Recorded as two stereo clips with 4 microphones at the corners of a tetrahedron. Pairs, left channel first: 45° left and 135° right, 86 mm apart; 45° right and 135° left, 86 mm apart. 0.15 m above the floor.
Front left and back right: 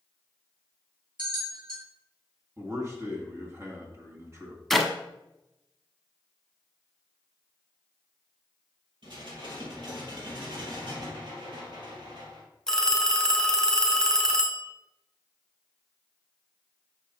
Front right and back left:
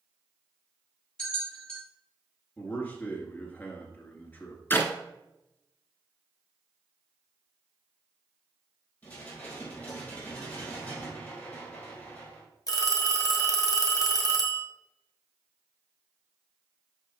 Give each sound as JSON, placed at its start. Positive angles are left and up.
{"t": 1.2, "sound": "a bell", "azimuth_deg": -125, "distance_m": 3.5}
{"t": 2.6, "sound": "a man speaking", "azimuth_deg": -105, "distance_m": 1.9}
{"t": 4.7, "sound": "a clap", "azimuth_deg": -45, "distance_m": 0.9}
{"t": 9.0, "sound": "dishes clattering", "azimuth_deg": -115, "distance_m": 3.5}
{"t": 12.7, "sound": "a phone ringing", "azimuth_deg": -35, "distance_m": 1.2}